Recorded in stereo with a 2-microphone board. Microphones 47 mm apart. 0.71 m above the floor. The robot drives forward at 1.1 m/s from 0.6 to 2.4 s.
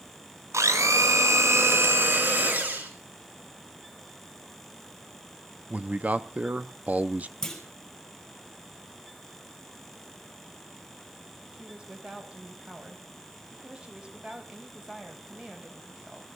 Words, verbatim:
When we got there, all was... She was without any power, because she was without any desire of command over herself.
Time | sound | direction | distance
0.5 | a blender | 70° right (ahead or behind) | 1.5 m
5.7 | a man speaking | 30° right (ahead or behind) | 0.8 m
7.4 | a clunk | 10° left (ahead or behind) | 4 m
11.5 | a woman speaking | 15° right (ahead or behind) | 3.5 m